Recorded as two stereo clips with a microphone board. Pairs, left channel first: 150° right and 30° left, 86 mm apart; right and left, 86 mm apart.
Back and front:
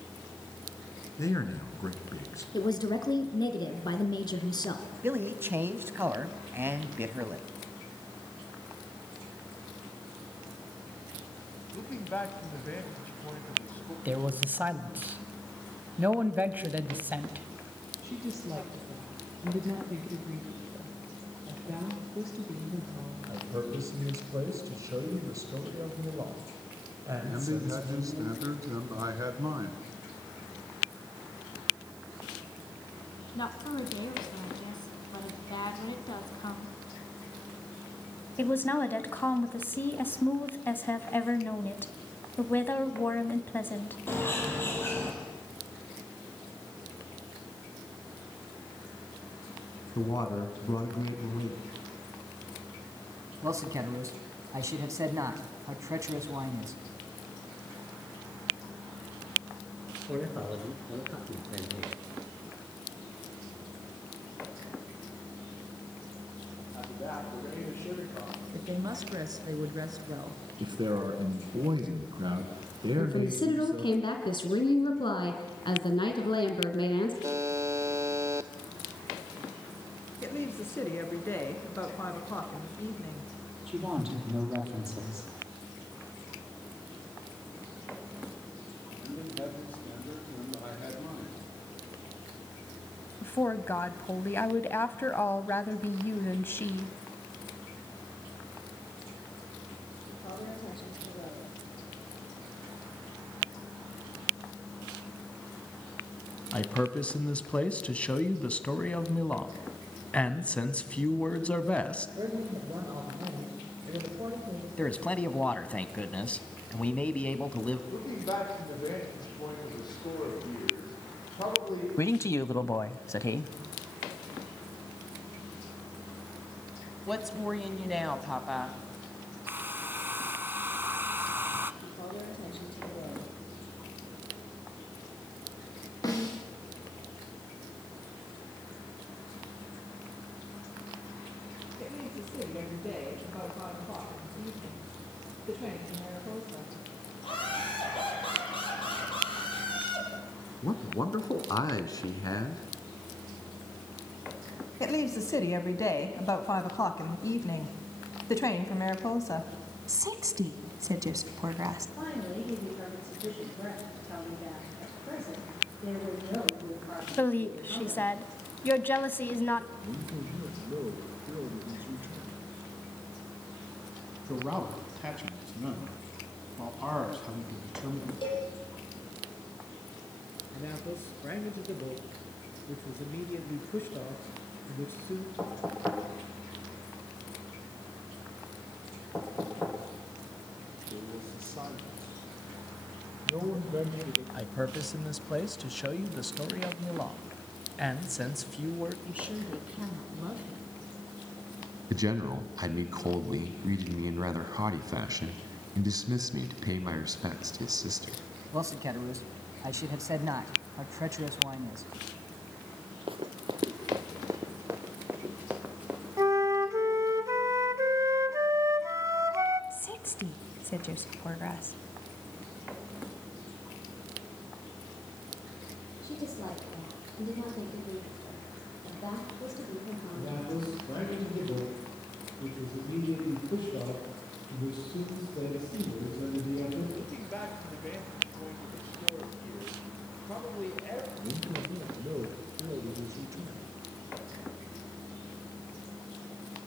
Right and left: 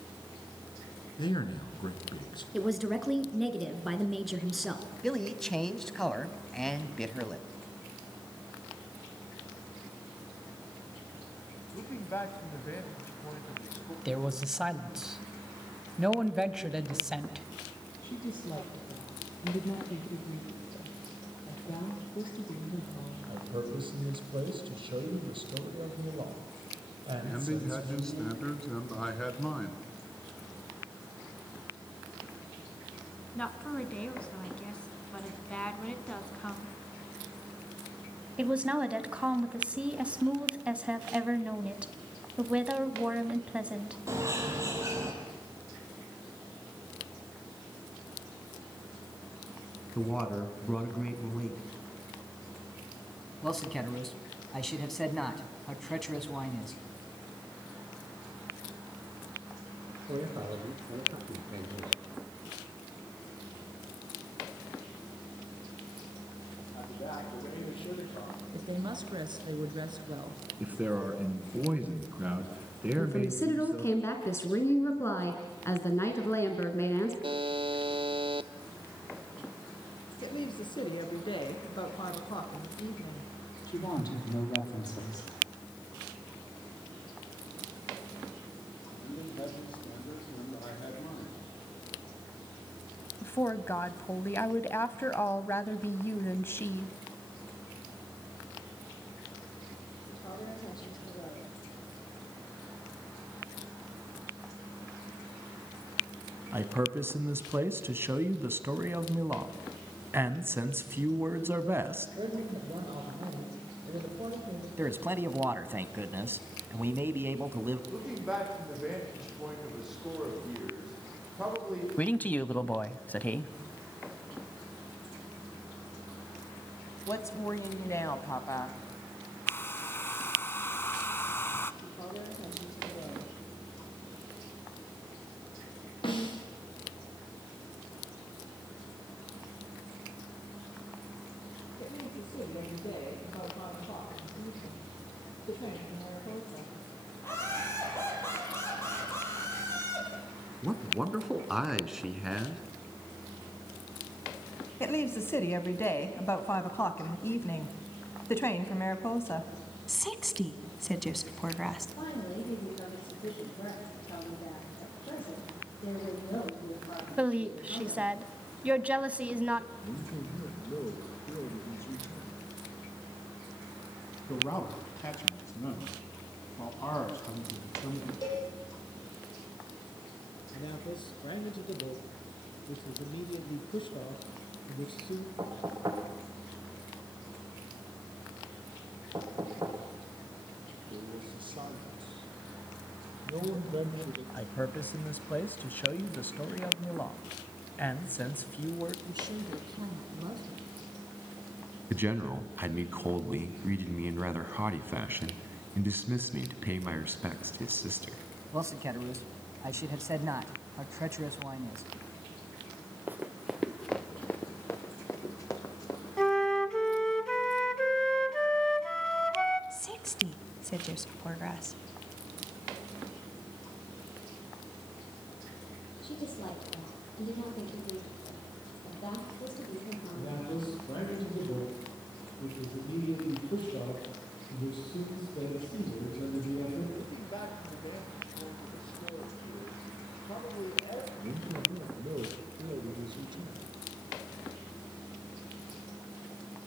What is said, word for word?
They are now great bigs. It was directly negative by the Major himself. Billy changed color and bit her lip. Looking back from the vantage point of the school, there was a silence. No one ventured a dissent. She disliked it and did not think it agreed with her. But now, this was even wrong. I purpose in this place to show you the story of Milan. And Andy had his standards, and I had mine. Not for a day or so, I guess, but it's bad when it does come. It was now a dead calm with the sea as smooth as have ever known it, the weather warm and pleasant. The water brought a great relief. Well said, Caderousse. I should have said not. How treacherous wine is. If they must rest, they would rest well. If there are any boys in the crowd, they are. From the Citadel so came back this ringing reply as the Knight of Lamberg made answer. It leaves the city every day about five o'clock in the evening. She wanted no references. Before God, Polly, I would after all rather be you than she. All their attention to the road. I purpose in this place to show you the story of Milan. And since few words are best, there is plenty of water, thank goodness, and we may be able to live. Looking back from the vantage point of a score of years, probably. Greeting to you, little boy, said he. What's worrying you now, Papa? Call their attention to the road. It leaves the city every day about five o'clock in the evening. The train from Mariposa. What wonderful eyes she has. It leaves the city every day about five o'clock in the evening. The train from Mariposa. Sixty, said Joseph Poorgrass. Finally, he recovered sufficient breath to tell me that at present there were no good parts. Philippe, she said, your jealousy is not. For Robert, attachment is none, while ours comes to determination. And Athos sprang into the boat, which was immediately pushed off, and which soon there was a silence. No one ventured it. I purpose in this place to show you the story of Milan, and since few words we showed it cannot love him. The general eyed me coldly, greeted me in rather haughty fashion, and dismissed me to pay my respects to his sister. Well said, Caderousse. I should have said not. How treacherous wine is. Sixty, said Joseph Poorgrass. She disliked that and did not think to be but that was to be her home. Athos sprang into the boat, which was immediately pushed off, and which soon sped seawards under the other. Looking back from the vantage point of the shore, probably every no, no, it was returned.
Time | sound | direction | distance
1.2 | a man speaking | 100° right | 3 m
2.5 | a woman speaking | straight behind | 3 m
5.0 | a man speaking | 10° right | 1.6 m
11.7 | a man speaking | 105° right | 1.8 m
14.1 | a man speaking | 15° left | 1.3 m
18.0 | a woman speaking | 50° right | 4.5 m
23.3 | a man speaking | 80° left | 5.5 m
27.2 | a man speaking | 10° right | 2.5 m
33.4 | a woman speaking | 165° right | 2.5 m
38.4 | a woman speaking | 160° left | 1.8 m
44.1 | a bird | 145° left | 5 m
50.0 | a man speaking | 170° right | 2.5 m
53.4 | a man speaking | 5° right | 2 m
60.1 | a man speaking | 115° left | 4 m
66.7 | a man speaking | 90° right | 8 m
68.5 | a woman speaking | 70° left | 3 m
70.6 | a man speaking | 20° left | 2.5 m
73.0 | a woman speaking | 145° right | 3 m
77.2 | a buzzer | 90° left | 0.9 m
80.2 | a woman speaking | 90° right | 3 m
83.7 | a woman speaking | 55° right | 7 m
88.9 | a man speaking | 80° right | 6 m
93.2 | a woman speaking | 115° right | 1.2 m
100.1 | a woman speaking | 125° right | 8 m
106.5 | a man speaking | 140° left | 1.7 m
112.2 | a woman speaking | 75° left | 4.5 m
114.8 | a man speaking | 140° left | 1.7 m
117.9 | a man speaking | 175° left | 9 m
122.0 | a man speaking | 145° right | 1.0 m
127.1 | a woman speaking | 55° right | 2 m
129.5 | a hair dryer | 30° right | 1.0 m
131.8 | a woman speaking | 135° right | 6 m
136.0 | a snare drum | 105° right | 7.5 m
141.8 | a woman speaking | 60° right | 8 m
147.2 | laughter | 150° right | 8 m
150.6 | a man speaking | 175° left | 2.5 m
154.8 | a woman speaking | 130° right | 1.7 m
159.9 | a woman speaking | straight ahead | 1.9 m
162.0 | a woman speaking | 80° right | 8 m
167.2 | a woman speaking | 155° left | 1.2 m
169.7 | a man speaking | 30° right | 4 m
174.3 | a man speaking | 50° right | 2 m
178.2 | a cowbell | 130° right | 9.5 m
180.5 | a man speaking | 85° right | 3 m
185.4 | knocking | 135° left | 7 m
190.9 | a man speaking | 95° left | 6 m
194.3 | a man speaking | 55° right | 1.1 m
199.1 | a woman speaking | 105° left | 3 m
201.9 | a man speaking | 35° left | 2 m
208.5 | a man speaking | 55° left | 1.3 m
213.1 | running footsteps | 25° left | 1.5 m
216.2 | a flute | 10° right | 1.1 m
219.7 | a woman speaking | 170° right | 1.1 m
226.0 | a woman speaking | 100° right | 7 m
230.1 | a man speaking | 115° right | 9 m
237.0 | a man speaking | 80° right | 5.5 m
241.1 | a man speaking | 85° left | 4.5 m